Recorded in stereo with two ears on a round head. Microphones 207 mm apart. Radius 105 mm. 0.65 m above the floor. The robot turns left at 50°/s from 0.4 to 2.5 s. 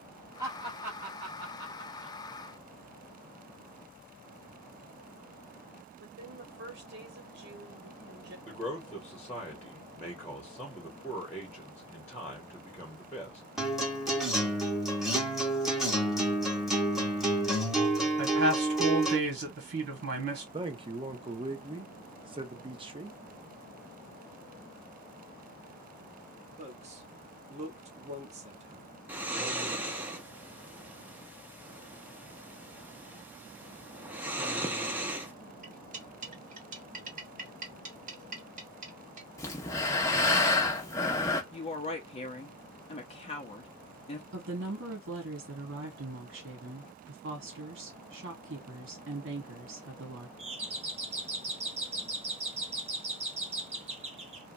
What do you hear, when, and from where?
0.4 s laughter: 15° right (ahead or behind), 1.9 m; by 2.2 s 55° right (ahead or behind), 1.9 m
6.0 s a woman speaking: 50° right (ahead or behind), 1.8 m
8.5 s a man speaking: 5° left (ahead or behind), 1.1 m
13.6 s a guitar: centre (ahead or behind), 0.9 m
18.2 s a man speaking: 55° right (ahead or behind), 1.9 m
20.5 s a man speaking: 25° right (ahead or behind), 0.8 m
26.6 s a man speaking: 30° right (ahead or behind), 0.9 m
29.1 s snoring: 5° right (ahead or behind), 0.6 m
35.6 s cutlery clinking: 35° right (ahead or behind), 1.4 m
39.4 s breathing: 10° left (ahead or behind), 0.8 m
41.5 s a woman speaking: 25° left (ahead or behind), 0.7 m
44.3 s a woman speaking: 50° right (ahead or behind), 1.4 m
50.4 s a doorbell: 30° right (ahead or behind), 1.1 m